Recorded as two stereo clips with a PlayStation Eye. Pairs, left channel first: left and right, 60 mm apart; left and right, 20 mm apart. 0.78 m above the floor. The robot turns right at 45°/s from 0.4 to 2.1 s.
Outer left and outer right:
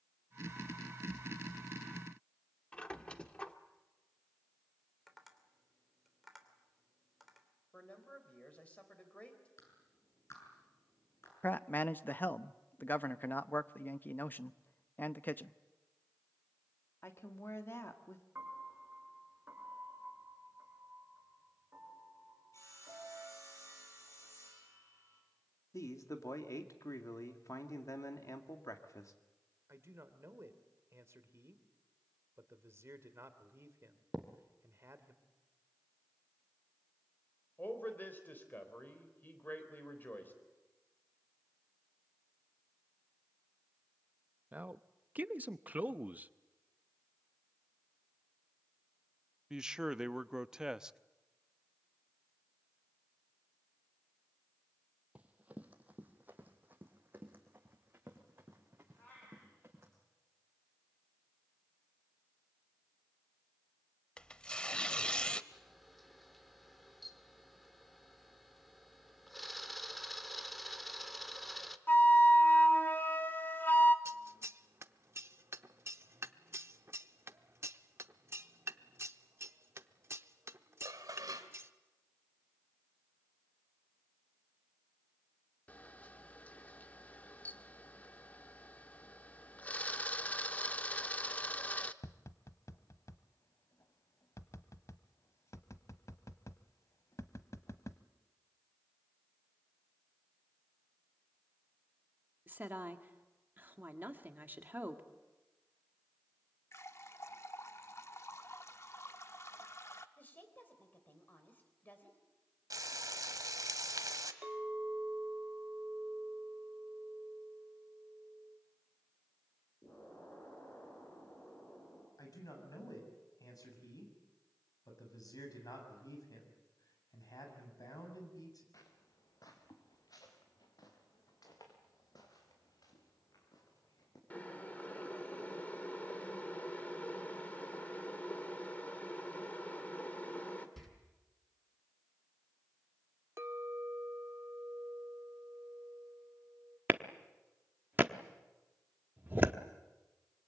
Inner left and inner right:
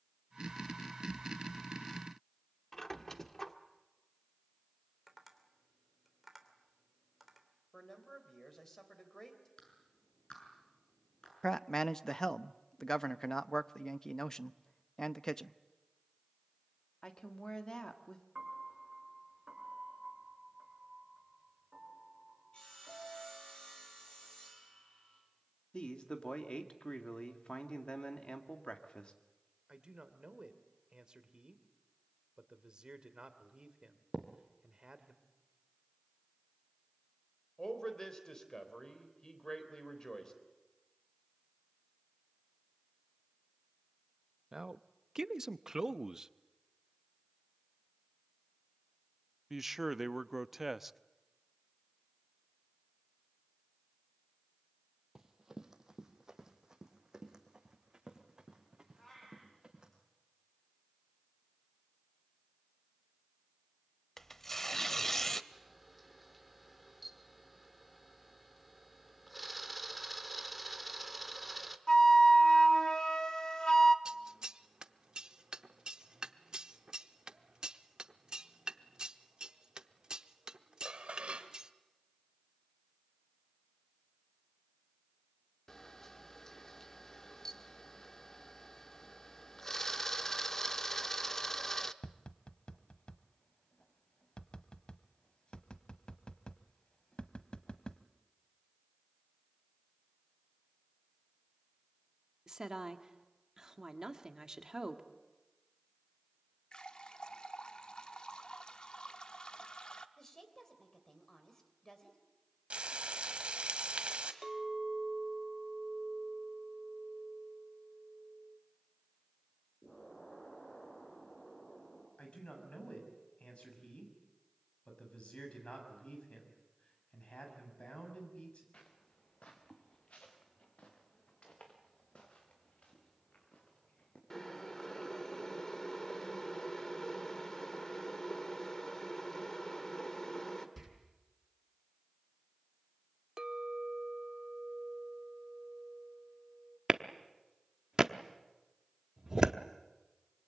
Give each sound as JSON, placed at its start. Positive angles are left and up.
{"t": 2.7, "sound": "a squeak", "side_deg": 15, "distance_m": 1.2}
{"t": 5.1, "sound": "tapping", "side_deg": 0, "distance_m": 3.0}
{"t": 7.7, "sound": "a man speaking", "side_deg": 20, "distance_m": 3.5}
{"t": 9.6, "sound": "a clap", "side_deg": 50, "distance_m": 7.5}
{"t": 11.4, "sound": "a man speaking", "side_deg": 30, "distance_m": 0.6}
{"t": 17.0, "sound": "a woman speaking", "side_deg": 45, "distance_m": 1.7}
{"t": 18.4, "sound": "a piano", "side_deg": -35, "distance_m": 4.5}
{"t": 22.5, "sound": "sawing", "side_deg": 50, "distance_m": 9.5}
{"t": 25.7, "sound": "a man speaking", "side_deg": 60, "distance_m": 2.0}
{"t": 29.7, "sound": "a man speaking", "side_deg": -45, "distance_m": 2.0}
{"t": 34.1, "sound": "a thud", "side_deg": -5, "distance_m": 2.0}
{"t": 37.6, "sound": "a man speaking", "side_deg": 30, "distance_m": 3.5}
{"t": 44.5, "sound": "a man speaking", "side_deg": -25, "distance_m": 0.6}
{"t": 49.5, "sound": "a man speaking", "side_deg": -10, "distance_m": 0.6}
{"t": 55.1, "sound": "running footsteps", "side_deg": -20, "distance_m": 1.6}
{"t": 59.0, "sound": "a cat meowing", "side_deg": 30, "distance_m": 7.0}
{"t": 64.2, "sound": "tearing paper", "side_deg": 15, "distance_m": 0.7}
{"t": 65.5, "sound": "a camera shutter", "side_deg": 0, "distance_m": 1.3}
{"t": 71.9, "sound": "a flute", "side_deg": 30, "distance_m": 1.4}
{"t": 74.0, "sound": "scissors", "side_deg": -45, "distance_m": 0.8}
{"t": 80.8, "sound": "dishes clattering", "side_deg": -75, "distance_m": 1.9}
{"t": 85.7, "sound": "a camera shutter", "side_deg": 25, "distance_m": 0.7}
{"t": 92.0, "sound": "tapping", "side_deg": 55, "distance_m": 0.9}
{"t": 102.5, "sound": "a woman speaking", "side_deg": -30, "distance_m": 1.7}
{"t": 106.7, "sound": "a running tap", "side_deg": 45, "distance_m": 1.0}
{"t": 110.2, "sound": "a woman speaking", "side_deg": 30, "distance_m": 3.5}
{"t": 112.7, "sound": "frying", "side_deg": -75, "distance_m": 1.7}
{"t": 114.4, "sound": "a clink", "side_deg": -25, "distance_m": 1.8}
{"t": 119.8, "sound": "an explosion", "side_deg": 45, "distance_m": 5.0}
{"t": 122.2, "sound": "a man speaking", "side_deg": 75, "distance_m": 6.5}
{"t": 128.7, "sound": "footsteps", "side_deg": 65, "distance_m": 4.0}
{"t": 134.3, "sound": "boiling", "side_deg": 25, "distance_m": 1.9}
{"t": 140.8, "sound": "a door slam", "side_deg": 5, "distance_m": 7.0}
{"t": 143.4, "sound": "a clink", "side_deg": -45, "distance_m": 1.0}
{"t": 146.9, "sound": "a clap", "side_deg": -30, "distance_m": 0.9}